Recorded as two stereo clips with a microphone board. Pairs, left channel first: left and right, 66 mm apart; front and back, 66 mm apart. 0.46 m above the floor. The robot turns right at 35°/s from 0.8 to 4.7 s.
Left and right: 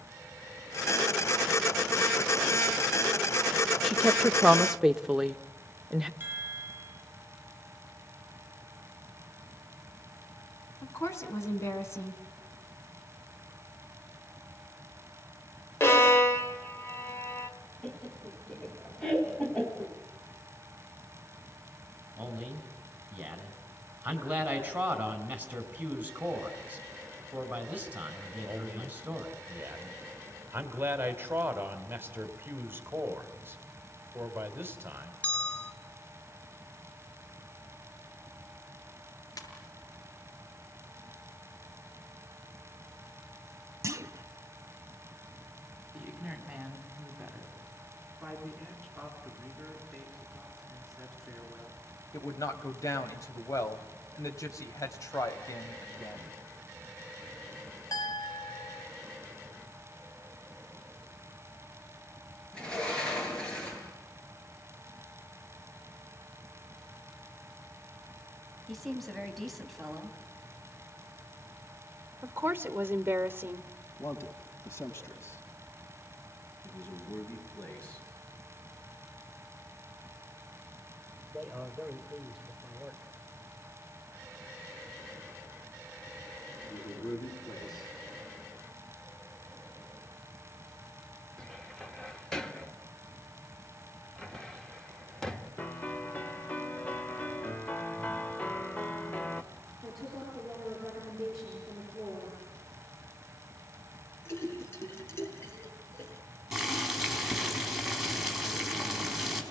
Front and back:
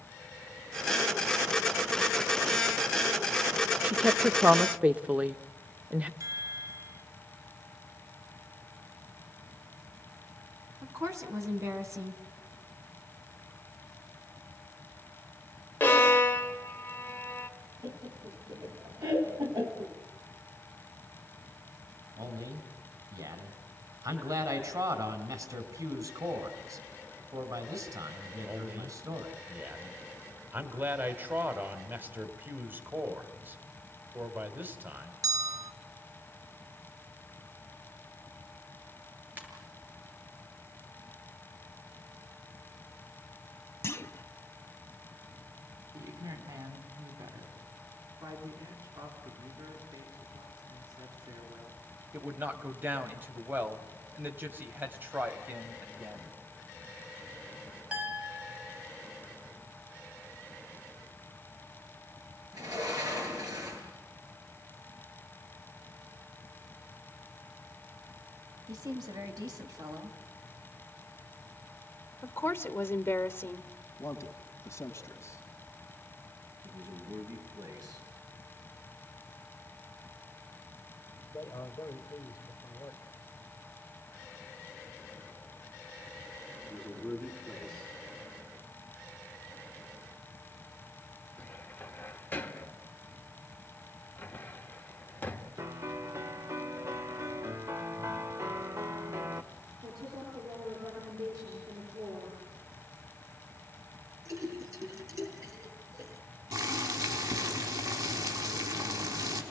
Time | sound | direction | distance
3.8 | a woman speaking | 175° left | 0.7 m
6.2 | a chime | 150° right | 4.5 m
10.8 | a woman speaking | 135° left | 3.5 m
15.8 | a violin | 50° left | 1.7 m
17.8 | laughter | 170° left | 3.5 m
22.2 | a man speaking | 160° right | 4 m
28.4 | a man speaking | 135° right | 2 m
35.2 | a bell | 160° left | 0.7 m
39.4 | a ringtone | 115° left | 6.5 m
43.8 | a clunk | 50° right | 0.5 m
45.9 | a woman speaking | 165° right | 3.5 m
48.2 | a man speaking | straight behind | 7 m
52.1 | a man speaking | 120° left | 2.5 m
57.9 | a clink | 110° left | 2.5 m
62.5 | a sliding door | 165° left | 9.5 m
68.7 | a woman speaking | straight behind | 3.5 m
72.2 | a woman speaking | 35° right | 1.1 m
74.0 | a man speaking | 45° left | 2.5 m
76.6 | a man speaking | 160° left | 7.5 m
81.3 | a man speaking | 5° right | 1.7 m
86.6 | a man speaking | 85° left | 5.5 m
91.4 | a cupboard door | 20° left | 1.5 m
95.6 | a piano | 150° left | 1.0 m
99.8 | a woman speaking | straight behind | 8.5 m
104.2 | a splash | 140° left | 4 m
106.5 | boiling | 175° right | 5 m